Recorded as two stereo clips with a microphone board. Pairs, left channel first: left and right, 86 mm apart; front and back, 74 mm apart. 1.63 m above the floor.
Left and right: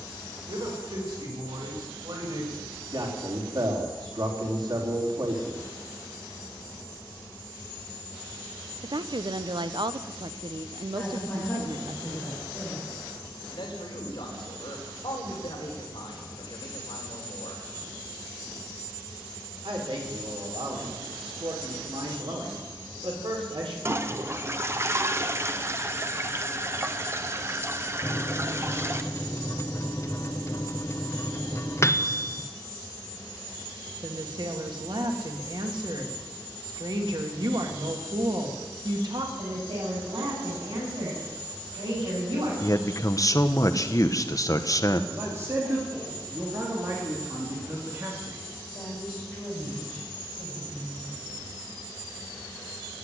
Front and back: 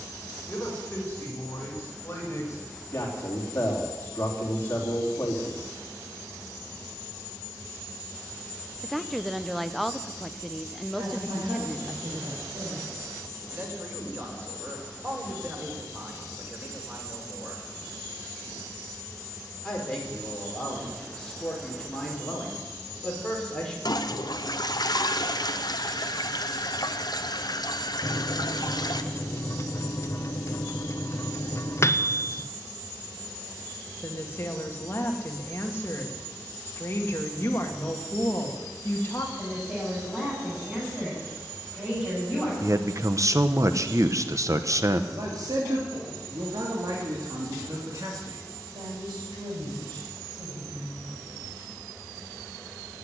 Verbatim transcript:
Dixie Boys Playmation. Jackson fell, struck in several places. The factor that underlies all the perplexities and most of the contentment of the riddle. And as for you, John Silver, all has been a waste of time, but you're made to find no more. I beg you will allow me to escort me to my dwelling, but first I should... Then the sailors laughed and answered, "Stranger, you are no fool. You talk..." And the sailors laughed and answered, "Stranger, you are..." He had become so much used to such sounds. But said to Paul, you're rather likely to come because the casting. That is true.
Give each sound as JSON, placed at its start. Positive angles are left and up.
{"t": 0.5, "sound": "a man speaking", "azimuth_deg": -70, "distance_m": 5.5}
{"t": 2.9, "sound": "a man speaking", "azimuth_deg": -55, "distance_m": 3.5}
{"t": 8.8, "sound": "a woman speaking", "azimuth_deg": -90, "distance_m": 0.7}
{"t": 10.9, "sound": "a woman speaking", "azimuth_deg": 165, "distance_m": 6.5}
{"t": 13.5, "sound": "a man speaking", "azimuth_deg": 120, "distance_m": 5.0}
{"t": 19.6, "sound": "a man speaking", "azimuth_deg": -80, "distance_m": 4.0}
{"t": 23.9, "sound": "a toilet flushing", "azimuth_deg": -30, "distance_m": 0.8}
{"t": 28.0, "sound": "a microwave", "azimuth_deg": 40, "distance_m": 0.6}
{"t": 34.0, "sound": "a woman speaking", "azimuth_deg": -60, "distance_m": 2.0}
{"t": 39.4, "sound": "a woman speaking", "azimuth_deg": -105, "distance_m": 7.5}
{"t": 42.6, "sound": "a man speaking", "azimuth_deg": 135, "distance_m": 1.0}
{"t": 45.1, "sound": "a man speaking", "azimuth_deg": -150, "distance_m": 2.5}
{"t": 48.7, "sound": "a woman speaking", "azimuth_deg": 165, "distance_m": 8.0}